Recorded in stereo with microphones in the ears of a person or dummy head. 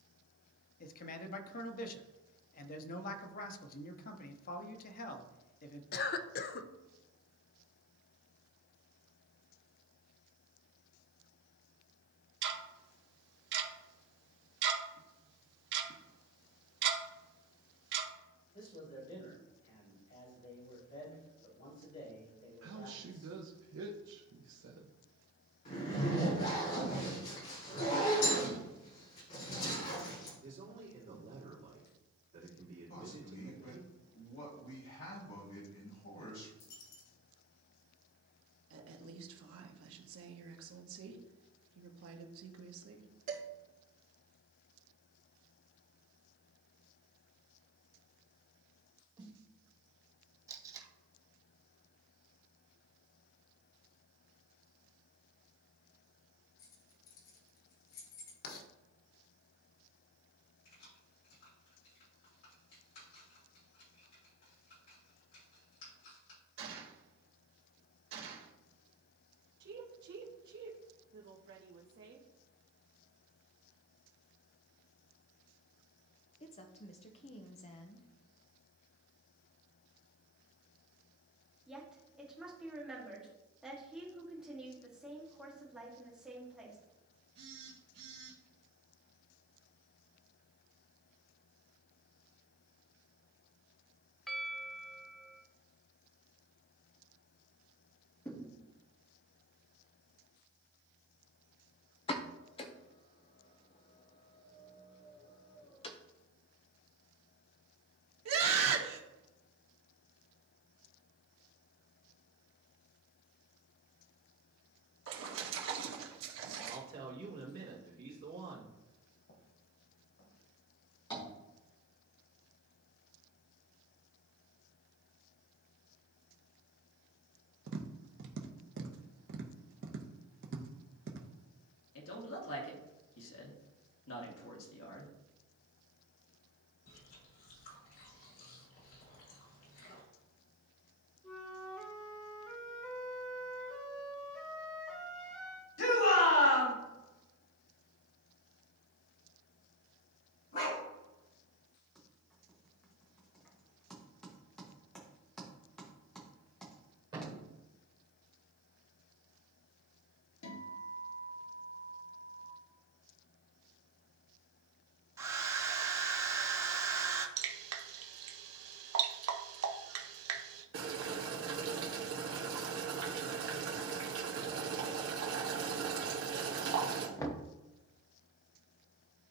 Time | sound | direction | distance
0.8 | a man speaking | 40° left (ahead or behind) | 0.8 m
5.9 | a cough | 45° left (ahead or behind) | 0.6 m
12.4 | ticking | 75° right (ahead or behind) | 1.1 m
18.5 | a man speaking | 55° left (ahead or behind) | 3.5 m
22.6 | a woman speaking | 80° right | 0.9 m
25.6 | a zipper | 55° left (ahead or behind) | 3.5 m
30.4 | a man speaking | 30° right (ahead or behind) | 3 m
32.9 | a man speaking | 75° left (ahead or behind) | 3 m
36.6 | a dropped coin | 60° left (ahead or behind) | 1.8 m
38.7 | a woman speaking | 80° right | 1.4 m
43.3 | dishes clattering | 35° right (ahead or behind) | 2.0 m
49.2 | a snare drum | 15° right (ahead or behind) | 1.3 m
50.5 | tape being pulled | 30° right (ahead or behind) | 1.1 m
56.6 | keys jangling | 60° left (ahead or behind) | 1.9 m
58.4 | writing | 50° left (ahead or behind) | 1.3 m
60.6 | keys jangling | 75° left (ahead or behind) | 3.5 m
66.6 | a gunshot | 60° right (ahead or behind) | 2.5 m
69.6 | a woman speaking | 55° right (ahead or behind) | 1.7 m
76.4 | a woman speaking | 40° left (ahead or behind) | 0.7 m
81.7 | a woman speaking | 5° left (ahead or behind) | 2 m
87.3 | a phone buzzing | 50° right (ahead or behind) | 2 m
94.3 | a bell | 10° left (ahead or behind) | 0.5 m
98.2 | a thud | 20° left (ahead or behind) | 1.2 m
102.1 | a pop | 30° left (ahead or behind) | 0.5 m
108.2 | a scream | 80° right | 1.9 m
115.1 | a splash | 80° right | 1.4 m
116.7 | a man speaking | 40° right (ahead or behind) | 2.5 m
119.3 | footsteps | 60° left (ahead or behind) | 3.5 m
121.1 | tapping | 30° left (ahead or behind) | 2.5 m
127.7 | tapping | 60° right (ahead or behind) | 0.9 m
131.9 | a man speaking | 70° left (ahead or behind) | 1.7 m
136.9 | chewing | 75° left (ahead or behind) | 3 m
141.2 | a flute | 15° left (ahead or behind) | 1.2 m
145.8 | a shout | 70° left (ahead or behind) | 3 m
150.5 | a dog barking | 50° left (ahead or behind) | 3.5 m
151.9 | typing on a keyboard | 10° left (ahead or behind) | 1.4 m
157.1 | a thud | 15° right (ahead or behind) | 2.0 m
160.4 | a guitar | 70° left (ahead or behind) | 1.9 m
165.2 | a hair dryer | 25° right (ahead or behind) | 0.7 m
167.4 | dripping | 85° right | 0.7 m
170.7 | boiling | 70° right (ahead or behind) | 1.5 m
177.2 | knocking | 10° left (ahead or behind) | 0.7 m